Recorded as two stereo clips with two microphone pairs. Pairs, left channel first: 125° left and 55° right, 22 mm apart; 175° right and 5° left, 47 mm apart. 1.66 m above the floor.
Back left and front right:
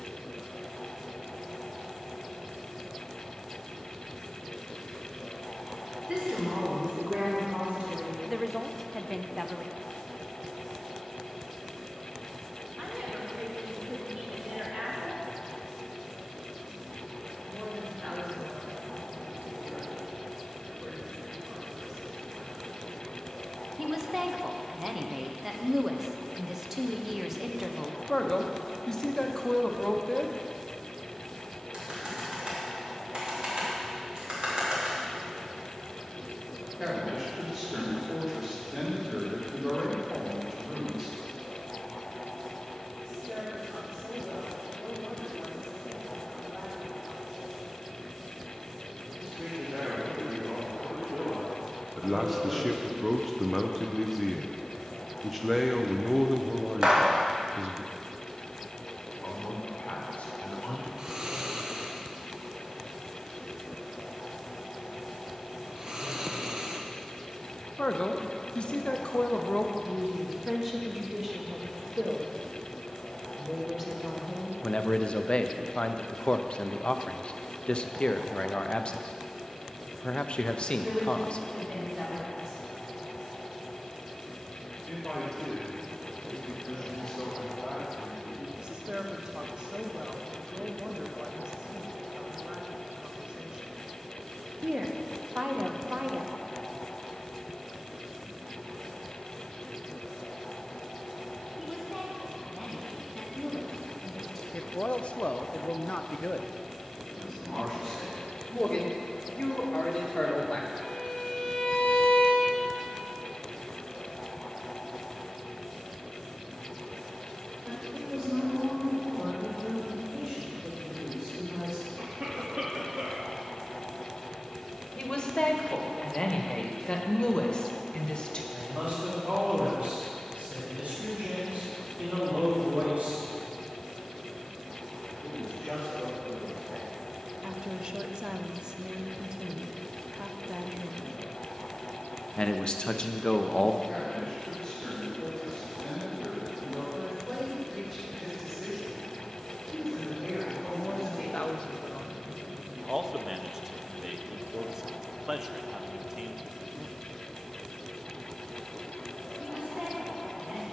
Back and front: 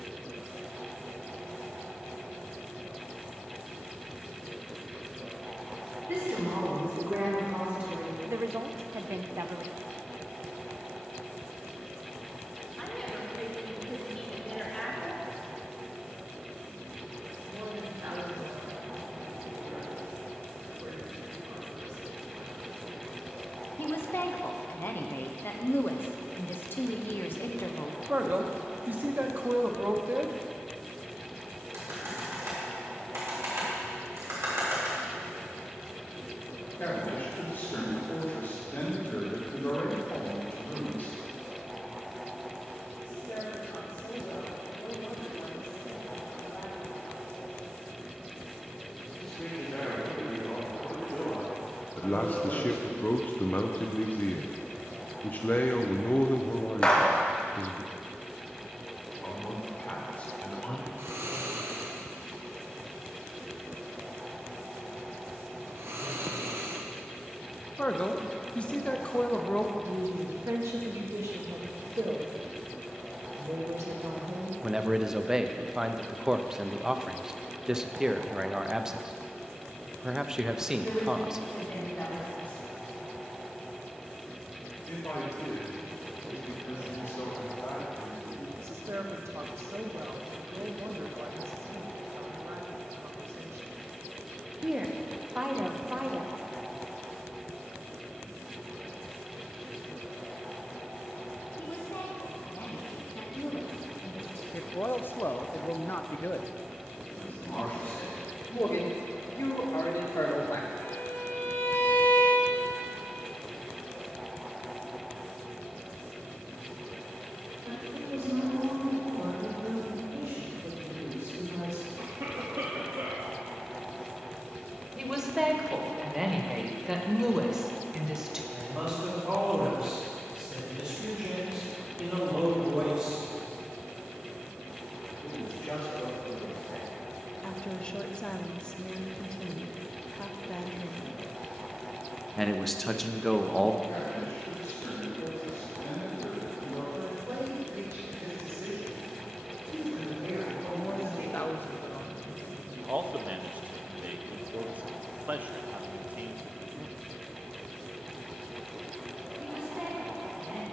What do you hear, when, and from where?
6.1 s a woman speaking: 25° right, 4 m; by 8.2 s 65° right, 3.5 m
8.2 s a woman speaking: 30° left, 0.7 m
12.8 s a woman speaking: 95° right, 2.5 m
17.4 s a woman speaking: 20° left, 3.5 m
23.8 s a woman speaking: 135° right, 1.0 m
28.1 s a man speaking: 55° left, 1.0 m
31.7 s typing on a keyboard: 15° right, 3 m
36.8 s a man speaking: 130° right, 3 m
43.0 s a woman speaking: 150° right, 4.5 m
49.1 s a man speaking: 110° right, 2 m
52.0 s a man speaking: 140° right, 0.7 m
56.8 s a gunshot: 110° right, 1.6 m
59.2 s a man speaking: 125° left, 1.1 m
61.0 s snoring: straight ahead, 0.9 m
67.8 s a man speaking: 125° left, 0.9 m
69.8 s a woman speaking: 20° left, 1.7 m
74.6 s a man speaking: 85° left, 0.6 m
80.8 s a woman speaking: 120° right, 4 m
84.9 s a man speaking: 160° right, 2.5 m
88.6 s a woman speaking: 10° right, 1.3 m
94.6 s a woman speaking: 60° right, 1.1 m
101.6 s a woman speaking: 140° right, 1.4 m
104.5 s a man speaking: 145° left, 0.5 m
107.1 s a man speaking: 120° right, 4.5 m
108.5 s a man speaking: 170° left, 1.9 m
110.8 s a violin: 165° left, 2.5 m
117.6 s a woman speaking: 10° left, 5 m
122.0 s a cough: 30° right, 1.2 m
125.0 s a woman speaking: 80° left, 1.3 m
128.5 s a man speaking: 65° right, 3 m
135.2 s a man speaking: 125° right, 3 m
137.4 s a woman speaking: 105° right, 0.8 m
142.4 s a man speaking: 100° left, 0.7 m
143.9 s a man speaking: 170° right, 5 m
146.9 s a woman speaking: 20° left, 3.5 m
150.7 s a woman speaking: 145° left, 0.9 m
152.8 s a man speaking: straight ahead, 0.6 m
159.4 s a woman speaking: 50° right, 2.5 m